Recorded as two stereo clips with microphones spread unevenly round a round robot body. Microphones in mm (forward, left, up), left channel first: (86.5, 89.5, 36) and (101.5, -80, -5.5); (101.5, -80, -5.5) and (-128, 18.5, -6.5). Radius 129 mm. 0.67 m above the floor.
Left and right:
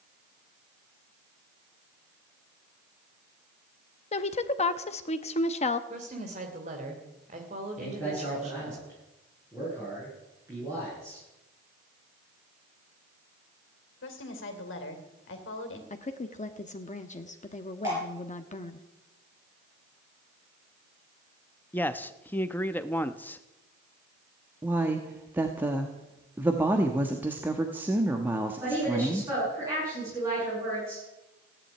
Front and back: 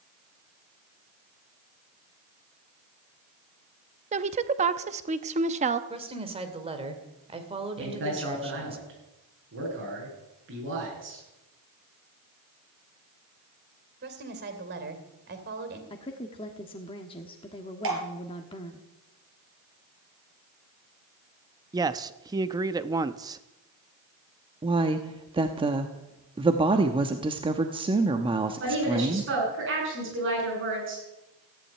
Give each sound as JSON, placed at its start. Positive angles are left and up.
{"t": 4.1, "sound": "a woman speaking", "azimuth_deg": 135, "distance_m": 0.8}
{"t": 5.9, "sound": "a woman speaking", "azimuth_deg": -135, "distance_m": 2.5}
{"t": 7.8, "sound": "a man speaking", "azimuth_deg": -165, "distance_m": 7.5}
{"t": 14.0, "sound": "a woman speaking", "azimuth_deg": 105, "distance_m": 2.5}
{"t": 15.9, "sound": "a woman speaking", "azimuth_deg": 45, "distance_m": 1.2}
{"t": 17.8, "sound": "dripping", "azimuth_deg": -165, "distance_m": 5.0}
{"t": 21.7, "sound": "a man speaking", "azimuth_deg": -165, "distance_m": 0.5}
{"t": 24.6, "sound": "a woman speaking", "azimuth_deg": -145, "distance_m": 1.0}
{"t": 28.6, "sound": "a woman speaking", "azimuth_deg": -165, "distance_m": 8.0}